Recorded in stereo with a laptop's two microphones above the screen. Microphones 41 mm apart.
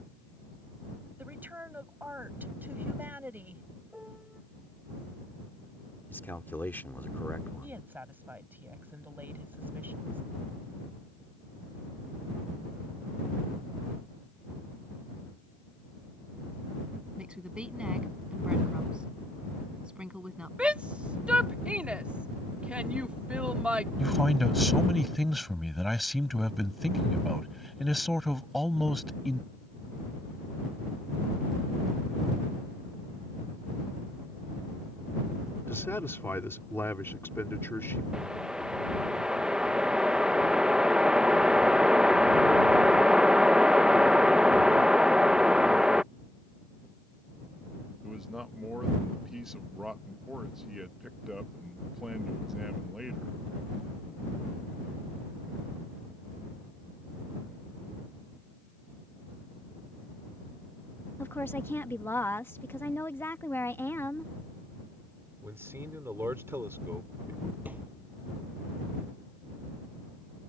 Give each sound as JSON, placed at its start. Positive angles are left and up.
{"t": 1.2, "sound": "a woman speaking", "side_deg": -45}
{"t": 3.9, "sound": "a piano", "side_deg": -25}
{"t": 6.1, "sound": "a man speaking", "side_deg": 50}
{"t": 7.6, "sound": "a woman speaking", "side_deg": -50}
{"t": 17.2, "sound": "a woman speaking", "side_deg": -25}
{"t": 20.6, "sound": "a shout", "side_deg": -30}
{"t": 24.0, "sound": "a man speaking", "side_deg": 0}
{"t": 35.7, "sound": "a man speaking", "side_deg": 70}
{"t": 38.1, "sound": "a whoosh", "side_deg": -20}
{"t": 48.0, "sound": "a man speaking", "side_deg": -10}
{"t": 61.2, "sound": "a woman speaking", "side_deg": 65}
{"t": 65.4, "sound": "a man speaking", "side_deg": -75}
{"t": 67.7, "sound": "a thud", "side_deg": -45}